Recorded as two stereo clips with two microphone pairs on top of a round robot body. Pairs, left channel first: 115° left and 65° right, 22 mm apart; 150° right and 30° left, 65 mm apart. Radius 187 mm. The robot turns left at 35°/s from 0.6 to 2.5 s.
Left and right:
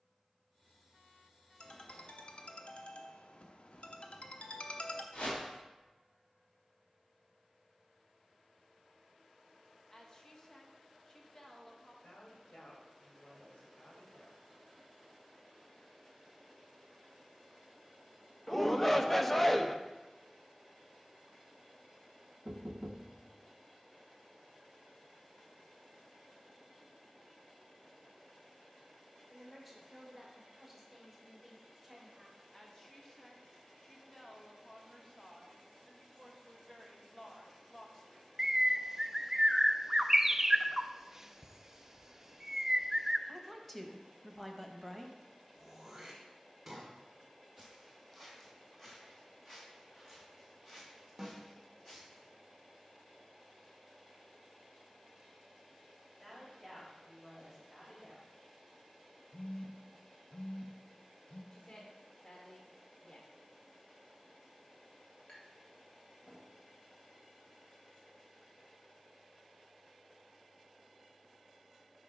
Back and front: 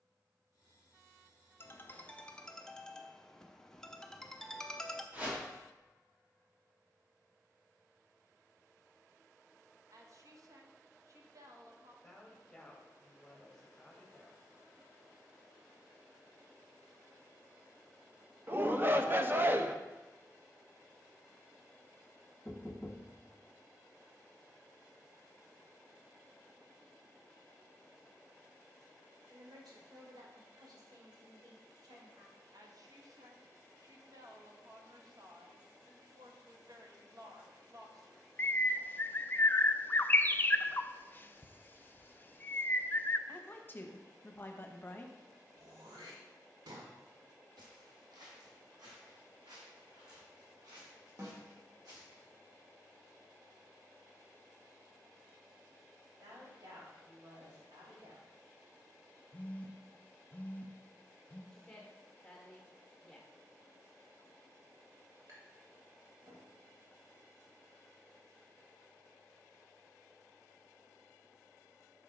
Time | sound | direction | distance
1.6 | a ringtone | 160° left | 0.7 m
5.1 | a whoosh | 95° left | 1.8 m
9.9 | a woman speaking | 50° left | 1.3 m
12.0 | a woman speaking | 125° left | 1.9 m
18.5 | a shout | 35° left | 0.8 m
22.4 | knocking | 60° right | 0.8 m
29.3 | a woman speaking | 30° left | 2.5 m
32.5 | a woman speaking | 45° left | 1.5 m
38.4 | a bird | 115° right | 0.6 m
43.3 | a woman speaking | 160° right | 1.1 m
45.6 | throat clearing | 20° left | 1.6 m
47.6 | footsteps | 25° left | 1.0 m
51.2 | a snare drum | 10° left | 1.6 m
56.2 | a woman speaking | 45° left | 3.5 m
59.3 | a phone buzzing | 145° left | 0.6 m
61.5 | a woman speaking | 135° left | 1.0 m
65.3 | tapping | 75° left | 1.9 m